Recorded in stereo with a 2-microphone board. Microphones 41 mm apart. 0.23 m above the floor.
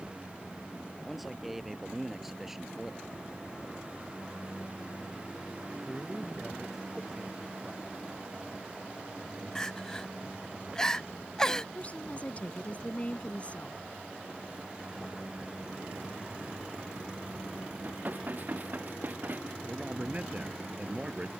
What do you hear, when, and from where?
1.0 s a man speaking: 5° right (ahead or behind); by 3.1 s 10° right (ahead or behind)
5.9 s a man speaking: 10° right (ahead or behind)
9.6 s crying: 15° left (ahead or behind)
11.8 s a woman speaking: 30° left (ahead or behind)
17.8 s dishes clattering: 45° right (ahead or behind)
19.6 s a man speaking: 30° right (ahead or behind)